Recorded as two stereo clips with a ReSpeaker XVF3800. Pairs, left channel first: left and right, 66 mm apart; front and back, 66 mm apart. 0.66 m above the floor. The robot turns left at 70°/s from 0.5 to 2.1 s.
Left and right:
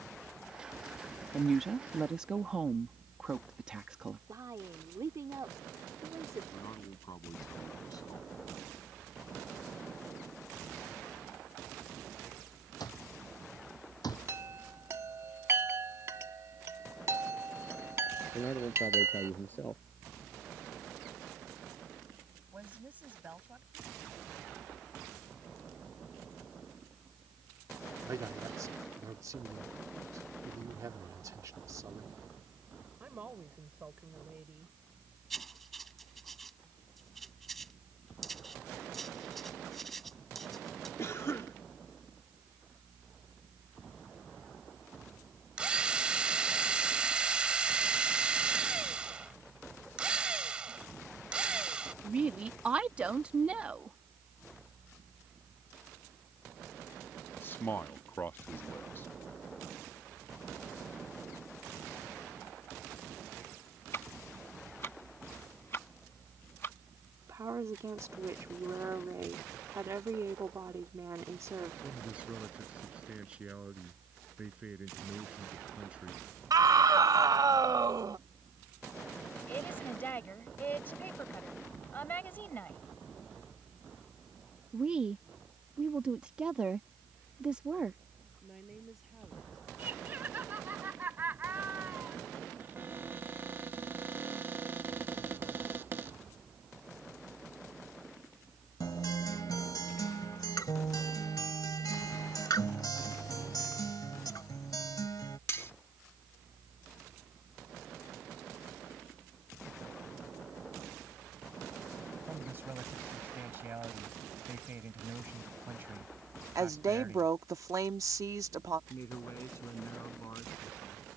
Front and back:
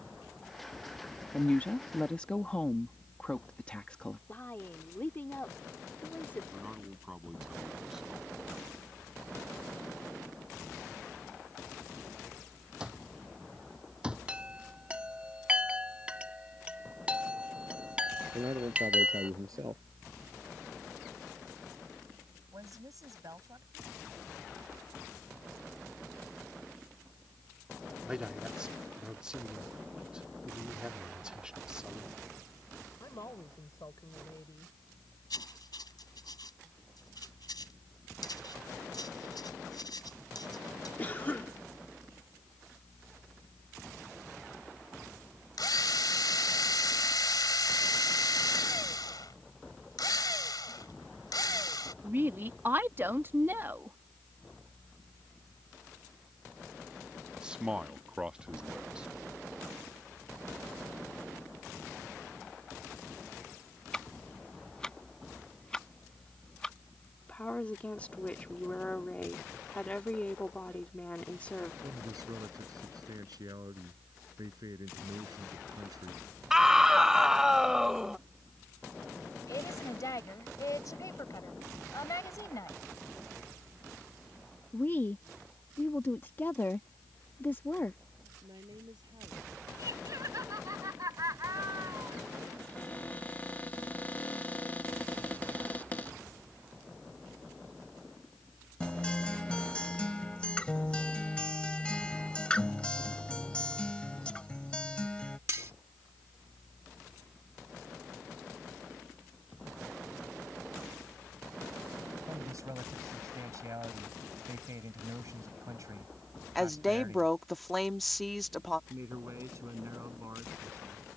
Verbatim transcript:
Anuta, let us go home, croaked the tax collector. Dying, leaping out. Bernard will probably tell you himself. Bernard will probably tell you himself. Was Missus Belfort? I don't I'd seen that. If you have no intention of selling it. I'm always insulting a lady. Really, I don't know. A smile crossed his lips. Powers against which rare array had every able-bodied man in service. From this relative substantiality, they fade into notions of country. Oh! It isn't a dagger, it's a paper cutter. A magazine knife. We, we will do it together. This work. My name is Howard. Relative substantiality, they fade into notions of country. As day broke, the flames seized upon... made her way to a narrow barred kitchen.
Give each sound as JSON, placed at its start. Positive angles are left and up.
{"t": 1.3, "sound": "a woman speaking", "azimuth_deg": 15}
{"t": 4.3, "sound": "a woman speaking", "azimuth_deg": -60}
{"t": 6.5, "sound": "a man speaking", "azimuth_deg": 100}
{"t": 12.8, "sound": "an alarm clock", "azimuth_deg": 105}
{"t": 14.3, "sound": "a chime", "azimuth_deg": -115}
{"t": 18.3, "sound": "a man speaking", "azimuth_deg": 155}
{"t": 22.5, "sound": "a woman speaking", "azimuth_deg": -155}
{"t": 28.0, "sound": "a man speaking", "azimuth_deg": -105}
{"t": 33.0, "sound": "a woman speaking", "azimuth_deg": -25}
{"t": 35.3, "sound": "writing", "azimuth_deg": 5}
{"t": 41.0, "sound": "a cough", "azimuth_deg": 55}
{"t": 45.6, "sound": "a drill", "azimuth_deg": -15}
{"t": 52.0, "sound": "a woman speaking", "azimuth_deg": -145}
{"t": 57.4, "sound": "a man speaking", "azimuth_deg": 115}
{"t": 63.9, "sound": "ticking", "azimuth_deg": 70}
{"t": 67.3, "sound": "a woman speaking", "azimuth_deg": -65}
{"t": 71.8, "sound": "a man speaking", "azimuth_deg": -160}
{"t": 76.5, "sound": "a scream", "azimuth_deg": -100}
{"t": 79.5, "sound": "a woman speaking", "azimuth_deg": 30}
{"t": 84.7, "sound": "a woman speaking", "azimuth_deg": -30}
{"t": 88.4, "sound": "a woman speaking", "azimuth_deg": -175}
{"t": 89.8, "sound": "laughter", "azimuth_deg": -145}
{"t": 92.6, "sound": "a cupboard door", "azimuth_deg": -55}
{"t": 98.8, "sound": "a guitar", "azimuth_deg": 75}
{"t": 105.5, "sound": "cutlery clinking", "azimuth_deg": 140}
{"t": 112.3, "sound": "a man speaking", "azimuth_deg": -145}
{"t": 116.5, "sound": "a woman speaking", "azimuth_deg": -90}
{"t": 118.9, "sound": "a man speaking", "azimuth_deg": 135}